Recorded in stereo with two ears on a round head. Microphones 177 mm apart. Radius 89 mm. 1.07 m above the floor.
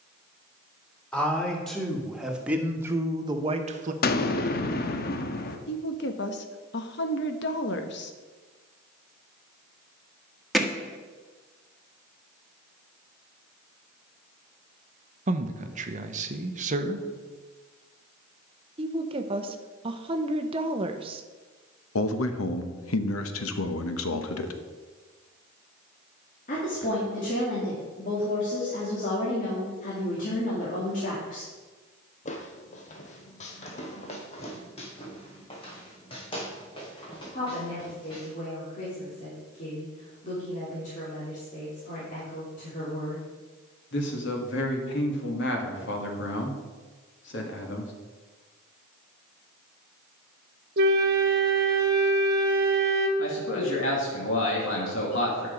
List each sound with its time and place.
1.1 s a man speaking: 5° left (ahead or behind), 2.5 m; by 3.9 s 45° right (ahead or behind), 0.9 m
4.0 s an explosion: 50° left (ahead or behind), 0.8 m
5.7 s a woman speaking: 60° left (ahead or behind), 1.1 m
10.5 s hammering: centre (ahead or behind), 1.5 m
15.3 s a man speaking: 40° right (ahead or behind), 0.9 m
18.8 s a woman speaking: 30° right (ahead or behind), 0.8 m
21.9 s a man speaking: 80° left, 1.0 m
26.5 s a woman speaking: 40° left (ahead or behind), 2.5 m
32.2 s footsteps: 40° left (ahead or behind), 1.3 m; by 38.3 s 25° left (ahead or behind), 4 m
37.3 s a woman speaking: 40° left (ahead or behind), 3.5 m
43.9 s a man speaking: 65° left (ahead or behind), 2 m
50.8 s a flute: 55° right (ahead or behind), 1.2 m
53.2 s a man speaking: 70° left (ahead or behind), 2 m